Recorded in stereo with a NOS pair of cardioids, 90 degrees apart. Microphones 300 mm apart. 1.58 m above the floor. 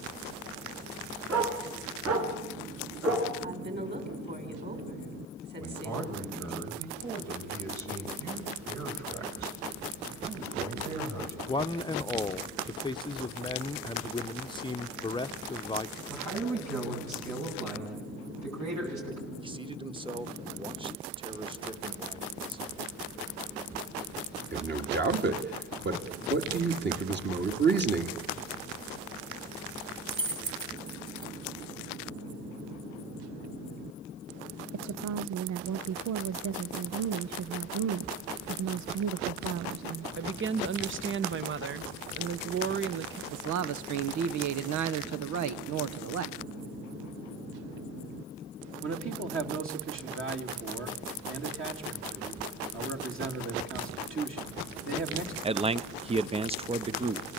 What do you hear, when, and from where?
1.3 s a dog barking: 50° right, 8 m; by 3.3 s 55° right, 9 m
3.4 s a woman speaking: 30° right, 7 m
5.6 s a man speaking: 65° right, 8.5 m
11.5 s a man speaking: 15° left, 0.9 m
16.1 s a man speaking: 70° right, 10 m
19.4 s a man speaking: 15° right, 1.7 m
24.5 s a man speaking: 35° right, 3 m
30.1 s keys jangling: 15° right, 2.5 m
34.7 s a woman speaking: 60° right, 0.7 m
40.2 s a woman speaking: 40° right, 1.2 m
43.3 s a man speaking: 70° right, 1.0 m
48.8 s a man speaking: 40° right, 3.5 m
55.4 s a man speaking: 20° right, 0.8 m